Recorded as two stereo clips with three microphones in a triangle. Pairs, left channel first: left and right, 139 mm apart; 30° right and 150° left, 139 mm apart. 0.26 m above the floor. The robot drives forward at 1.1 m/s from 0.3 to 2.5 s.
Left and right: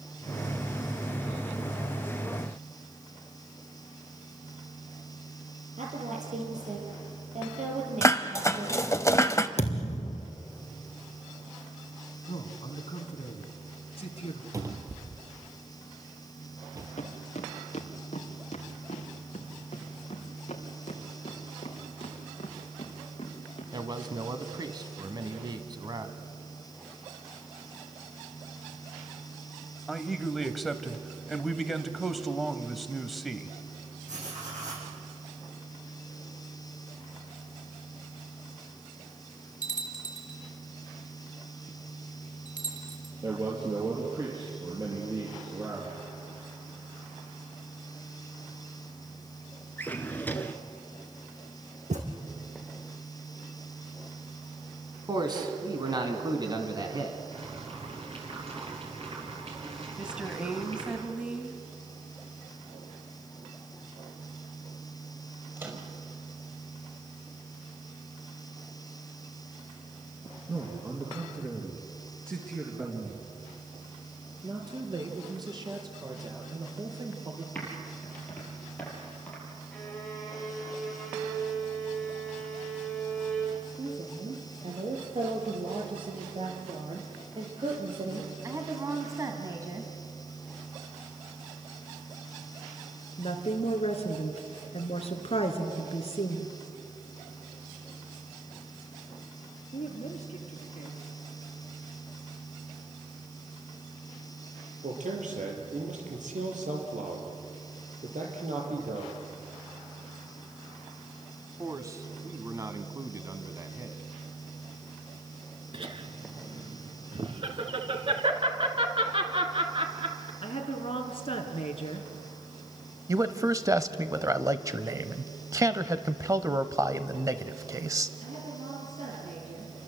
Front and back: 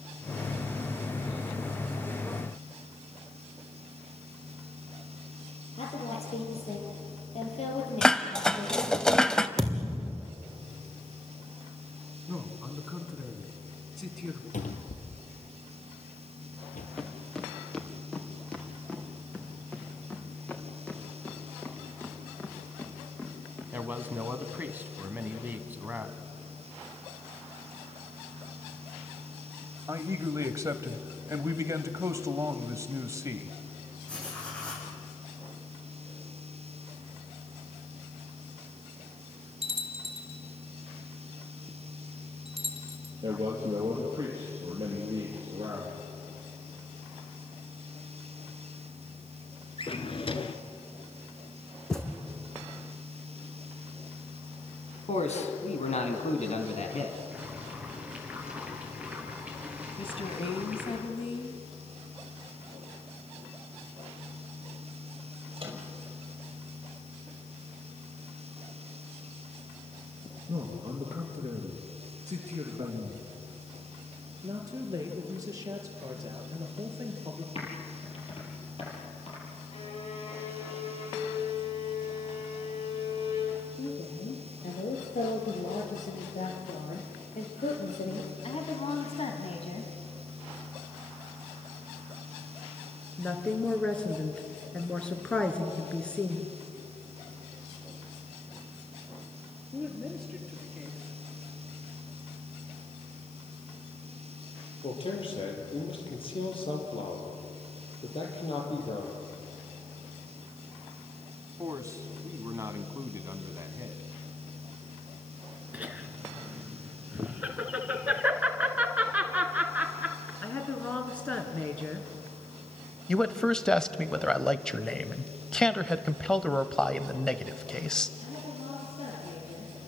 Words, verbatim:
Add the whites being the same, then fill with milk. No, on the contrary. Sit here. There was no other priest for many leagues around. I eagerly accepted, and we began to coast along this new sea. There was no other priest for many leagues around. Of course, we were not included under that head. Mister Ames, I believe? No, on the contrary. Sit here by me. Not too late with Missus Shad's cards out and the whole thing public. Filled the largest in his backyard and curtains in it. I have the wrong stuff, Major. Nothing more resonant and more surprising could be seen. Who administered to the king? Voltaire said we must conceal self-love, but that cannot be done. Of course, we were not included under that head. I had the wrong stunt, Major. You at first asked me whether I liked your name, and candor had compelled a reply in the negative case.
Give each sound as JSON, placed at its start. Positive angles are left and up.
{"t": 5.8, "sound": "a woman speaking", "azimuth_deg": -65, "distance_m": 6.0}
{"t": 8.0, "sound": "dishes clattering", "azimuth_deg": 50, "distance_m": 0.9}
{"t": 9.6, "sound": "a thud", "azimuth_deg": 55, "distance_m": 2.5}
{"t": 12.3, "sound": "a man speaking", "azimuth_deg": 60, "distance_m": 3.0}
{"t": 14.5, "sound": "a cupboard door", "azimuth_deg": -25, "distance_m": 2.5}
{"t": 17.0, "sound": "footsteps", "azimuth_deg": 55, "distance_m": 3.0}
{"t": 23.7, "sound": "a man speaking", "azimuth_deg": -135, "distance_m": 1.9}
{"t": 29.9, "sound": "a man speaking", "azimuth_deg": 180, "distance_m": 1.3}
{"t": 34.1, "sound": "writing", "azimuth_deg": -110, "distance_m": 8.5}
{"t": 39.6, "sound": "a bell", "azimuth_deg": -170, "distance_m": 4.0}
{"t": 43.2, "sound": "a man speaking", "azimuth_deg": -150, "distance_m": 5.0}
{"t": 49.8, "sound": "a drawer", "azimuth_deg": 15, "distance_m": 1.6}
{"t": 51.9, "sound": "a thud", "azimuth_deg": -115, "distance_m": 3.5}
{"t": 55.1, "sound": "a man speaking", "azimuth_deg": -40, "distance_m": 3.0}
{"t": 57.3, "sound": "boiling", "azimuth_deg": -130, "distance_m": 5.0}
{"t": 60.0, "sound": "a woman speaking", "azimuth_deg": -10, "distance_m": 2.0}
{"t": 65.6, "sound": "a microwave", "azimuth_deg": -160, "distance_m": 5.5}
{"t": 70.5, "sound": "a man speaking", "azimuth_deg": -160, "distance_m": 3.5}
{"t": 74.4, "sound": "a woman speaking", "azimuth_deg": -145, "distance_m": 4.0}
{"t": 77.5, "sound": "typing on a keyboard", "azimuth_deg": 10, "distance_m": 6.5}
{"t": 79.7, "sound": "a violin", "azimuth_deg": 10, "distance_m": 6.0}
{"t": 83.8, "sound": "a woman speaking", "azimuth_deg": -40, "distance_m": 5.0}
{"t": 88.4, "sound": "a woman speaking", "azimuth_deg": -30, "distance_m": 2.5}
{"t": 93.2, "sound": "a woman speaking", "azimuth_deg": 50, "distance_m": 3.0}
{"t": 99.7, "sound": "a woman speaking", "azimuth_deg": 55, "distance_m": 5.0}
{"t": 104.8, "sound": "a man speaking", "azimuth_deg": -75, "distance_m": 5.5}
{"t": 111.6, "sound": "a man speaking", "azimuth_deg": -150, "distance_m": 1.9}
{"t": 115.7, "sound": "laughter", "azimuth_deg": -130, "distance_m": 3.0}
{"t": 120.4, "sound": "a woman speaking", "azimuth_deg": 50, "distance_m": 3.5}
{"t": 123.1, "sound": "a man speaking", "azimuth_deg": -110, "distance_m": 1.0}
{"t": 128.2, "sound": "a woman speaking", "azimuth_deg": -65, "distance_m": 6.5}